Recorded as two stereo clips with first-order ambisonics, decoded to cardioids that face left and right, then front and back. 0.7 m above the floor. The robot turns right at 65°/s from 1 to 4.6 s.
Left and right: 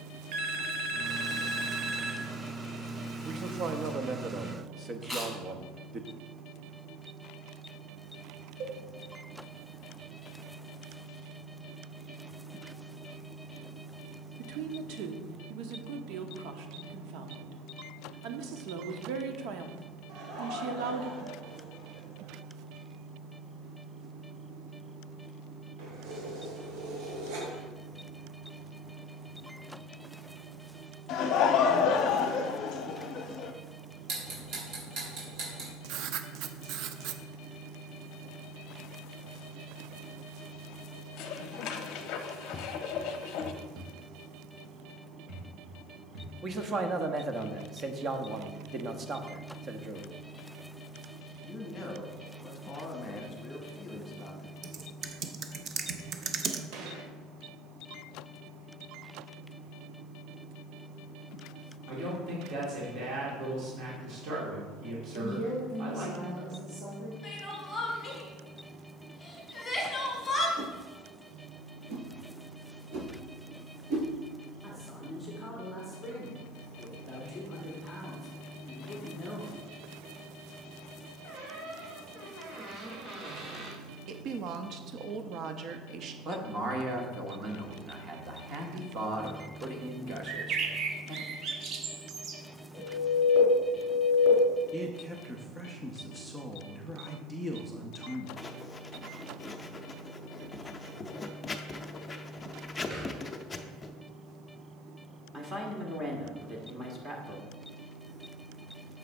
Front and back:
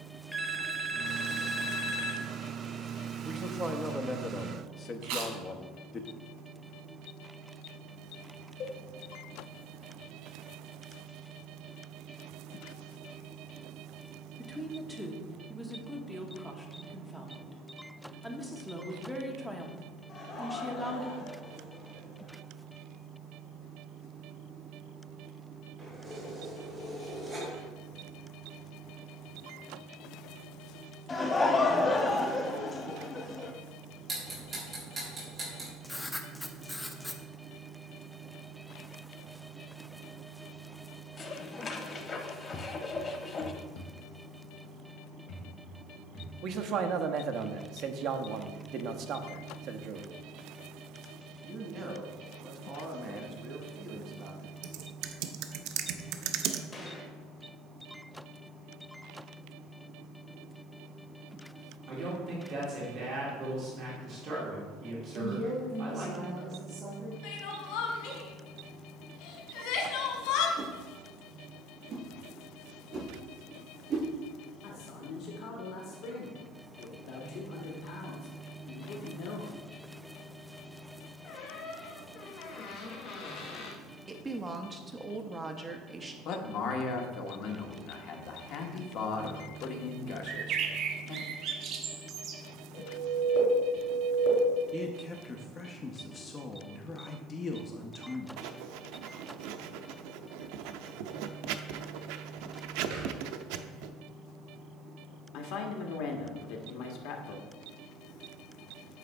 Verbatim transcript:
We shall try another method on it, since yon one did. Between the two, he was a good deal crushed and confounded, and Missus Lowe was very triumphant, and she allowed him. We shall try another method on that, since yon one did not stop her, said the druid. You know what far a man's real feelings about it. I don't think that's a bad little snack to start with, he observed. I like it. They don't love me! They don't love me! I saw him in Chicago last spring. About two hundred pounds. You wouldn't know. It belonged to old Roger, a sh- But Marya Philomena had the happy thought of putting in gushers. He had kept her freshness of soul and her ideals untarnished. I find him in random, but in my scrapbook.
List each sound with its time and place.
0.3 s a phone ringing: 95° right, 0.7 m; by 2.3 s 15° right, 0.7 m
3.2 s a man speaking: 130° right, 0.6 m; by 6.0 s 45° right, 0.6 m
5.0 s chewing: straight behind, 1.6 m
8.6 s a cowbell: 45° right, 1.3 m
14.4 s a woman speaking: 85° right, 1.0 m
20.1 s laughter: 55° right, 3 m
25.8 s keys jangling: 100° right, 2.5 m
31.1 s laughter: 70° left, 0.8 m
34.1 s ticking: 110° right, 3.5 m
35.8 s writing: 85° right, 0.5 m
41.2 s dishes clattering: 65° left, 0.7 m
42.5 s footsteps: 40° left, 0.8 m; by 46.3 s 35° right, 3.5 m
46.4 s a man speaking: 145° right, 0.7 m
51.4 s a man speaking: 140° left, 1.2 m
54.6 s typing on a keyboard: 150° right, 0.6 m
56.7 s a gunshot: 75° right, 1.3 m
61.9 s a man speaking: 130° right, 2.5 m
65.1 s a woman speaking: 130° right, 1.9 m
67.2 s crying: 10° left, 1.7 m
70.6 s a whoosh: 115° right, 4 m
74.6 s a man speaking: 10° left, 1.3 m
81.2 s a squeak: 40° right, 1.9 m
84.1 s a woman speaking: 110° right, 0.6 m
86.2 s a man speaking: 35° right, 1.4 m
90.3 s a bird: 135° right, 0.8 m
92.7 s an alarm: 15° left, 3.5 m
94.7 s a man speaking: 10° right, 0.6 m
98.4 s writing: 170° left, 0.5 m
102.9 s a thud: 170° right, 2.5 m
105.3 s a woman speaking: 15° right, 1.6 m